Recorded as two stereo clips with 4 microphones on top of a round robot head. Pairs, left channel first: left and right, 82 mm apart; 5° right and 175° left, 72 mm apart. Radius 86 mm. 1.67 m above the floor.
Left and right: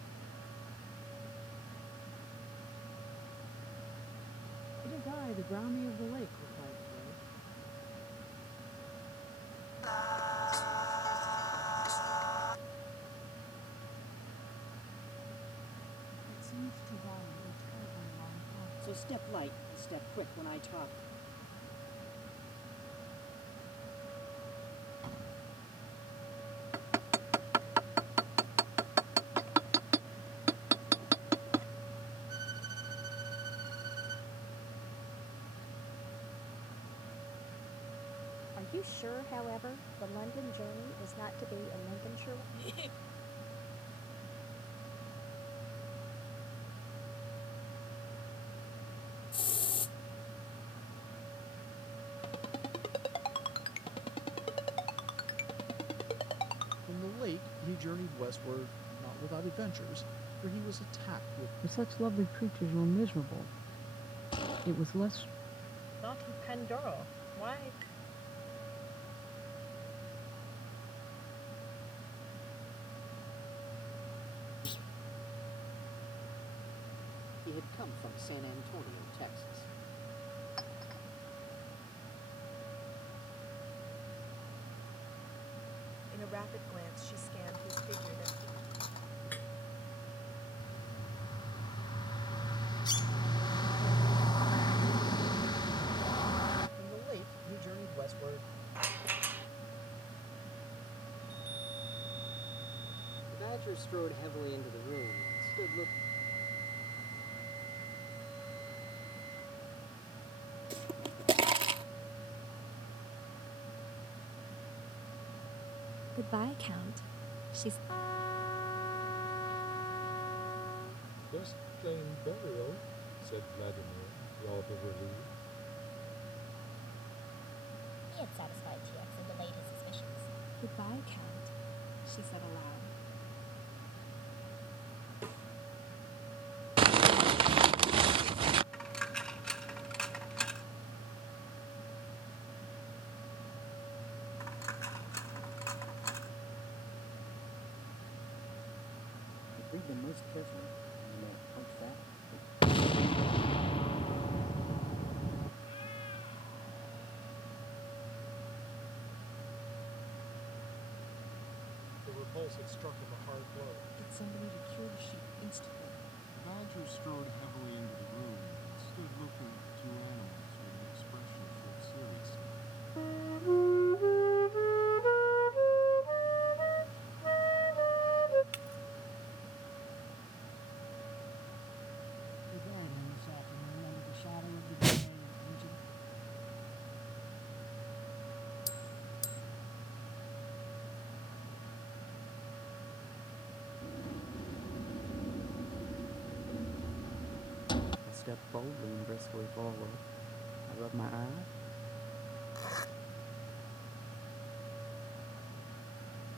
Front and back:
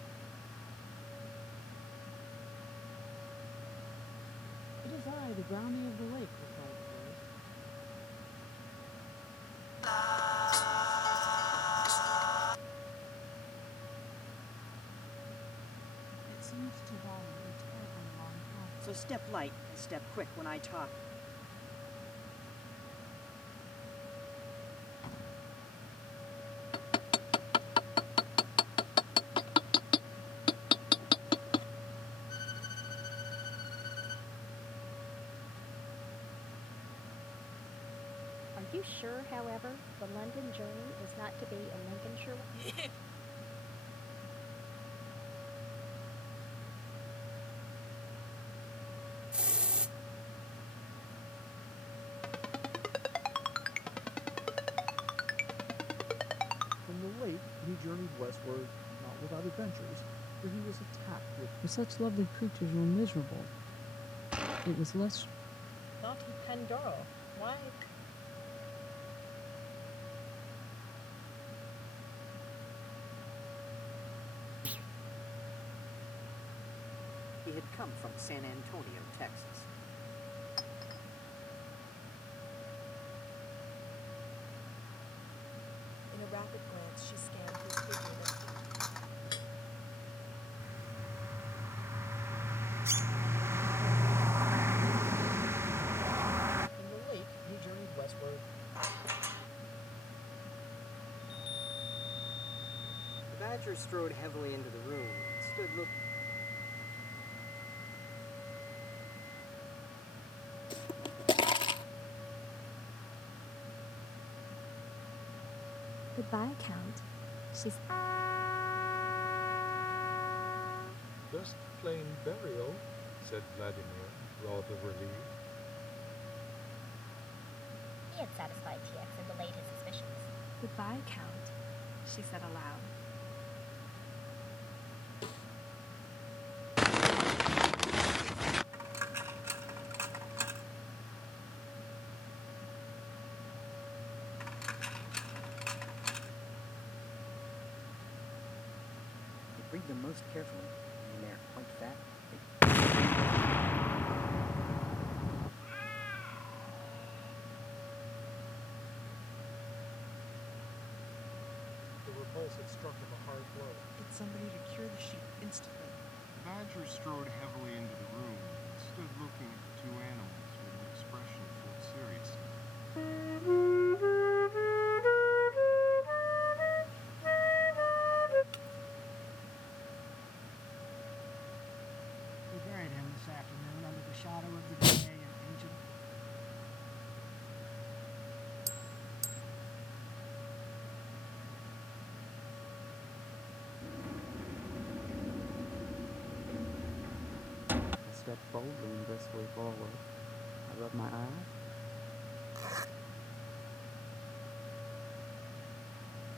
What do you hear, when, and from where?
4.8 s a woman speaking: 15° left
9.8 s singing: 30° left
16.3 s a woman speaking: 35° left
18.8 s a man speaking: 75° left
25.0 s a door slam: 50° right
26.7 s hammering: 25° right
32.3 s a violin: 45° right
38.6 s a woman speaking: 120° left
42.5 s a giggle: 80° left
49.3 s a hiss: 100° left
52.2 s a ringtone: 70° left
56.9 s a man speaking: 125° right
61.6 s a woman speaking: 10° left
64.3 s a gunshot: 100° left
66.0 s a woman speaking: 10° left
67.8 s tapping: 50° right
74.7 s a clunk: 105° left
77.5 s a man speaking: 50° left
80.6 s a clink: 5° left
86.1 s a woman speaking: 5° right
87.5 s a dropped coin: 80° left
89.2 s dripping: 20° left
90.6 s a bird: 120° left
96.8 s a man speaking: 35° right
98.8 s a rattle: 135° right
101.2 s a chime: 20° right
103.3 s a man speaking: 50° left
104.9 s a flute: 75° right
110.7 s a pop: 50° right
116.2 s a woman speaking: 60° right
117.9 s a trumpet: 45° left
121.3 s a man speaking: 70° left
128.1 s a woman speaking: 100° left
130.6 s a woman speaking: 70° left
135.2 s a snare drum: 20° right
136.8 s crumpling: 100° right
138.7 s a dropped coin: 160° left
144.4 s a dropped coin: 70° left
149.6 s a man speaking: 75° left
152.6 s an explosion: 60° left
155.6 s a cat meowing: 70° left
162.1 s a man speaking: 60° right
164.0 s a woman speaking: 95° left
166.4 s a man speaking: 100° left
173.0 s a flute: 45° left
178.5 s breaking glass: 140° right
182.5 s a man speaking: 75° left
184.8 s a whoosh: straight ahead
188.7 s a bell: 130° left
193.8 s a sliding door: 110° left
198.1 s a man speaking: 135° right
202.6 s a zipper: 135° left